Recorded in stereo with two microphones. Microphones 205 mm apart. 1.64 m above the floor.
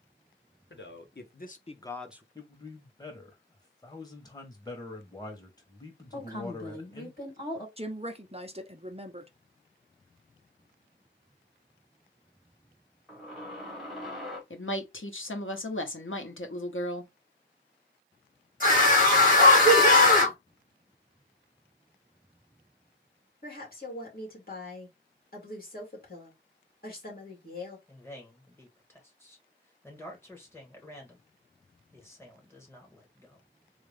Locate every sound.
0.7 s a man speaking: 65° left (ahead or behind), 1.2 m; by 2.2 s 15° right (ahead or behind), 0.6 m
2.4 s a man speaking: 20° left (ahead or behind), 0.9 m
6.1 s a woman speaking: 45° left (ahead or behind), 2.5 m
7.8 s a woman speaking: 30° right (ahead or behind), 0.6 m
13.1 s a squeak: centre (ahead or behind), 1.5 m
14.5 s a woman speaking: 75° left (ahead or behind), 0.9 m
18.6 s a scream: 45° left (ahead or behind), 2.5 m
23.4 s a woman speaking: 45° left (ahead or behind), 2 m
27.9 s a man speaking: 10° left (ahead or behind), 1.6 m